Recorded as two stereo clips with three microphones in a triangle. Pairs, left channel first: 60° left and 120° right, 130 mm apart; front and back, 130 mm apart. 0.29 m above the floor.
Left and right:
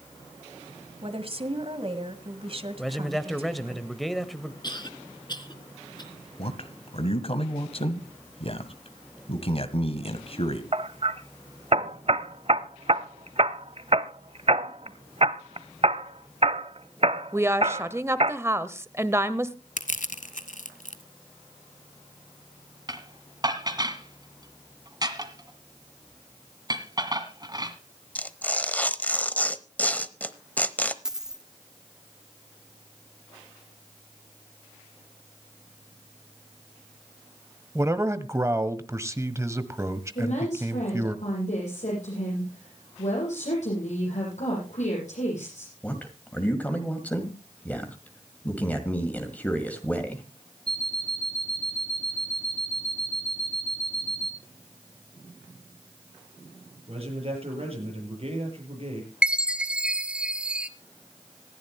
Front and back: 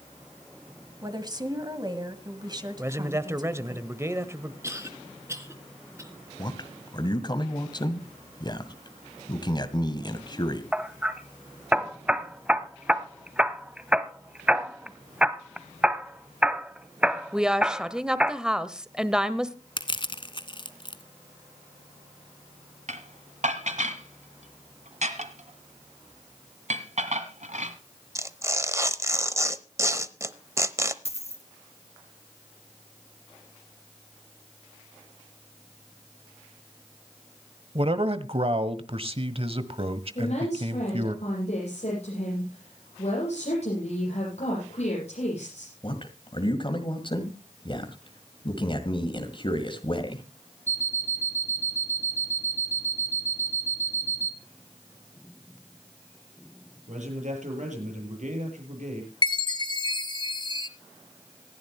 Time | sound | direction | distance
1.0 | a woman speaking | 135° right | 1.8 m
2.8 | a man speaking | 145° left | 1.0 m
4.6 | a cough | 115° left | 3 m
6.4 | a man speaking | 45° left | 1.6 m
10.7 | hammering | 100° right | 0.8 m
17.3 | a woman speaking | 105° right | 0.9 m
19.8 | crushing | 50° left | 0.8 m
22.9 | dishes clattering | 175° right | 1.7 m
28.1 | tearing paper | 130° left | 0.8 m
31.1 | a dropped coin | 35° right | 1.6 m
37.8 | a man speaking | straight behind | 1.3 m
40.1 | a woman speaking | 35° left | 10 m
45.8 | a man speaking | 10° right | 1.9 m
50.7 | an alarm clock | 20° left | 1.6 m
56.9 | a man speaking | 160° right | 8 m
59.2 | a chime | 40° right | 0.8 m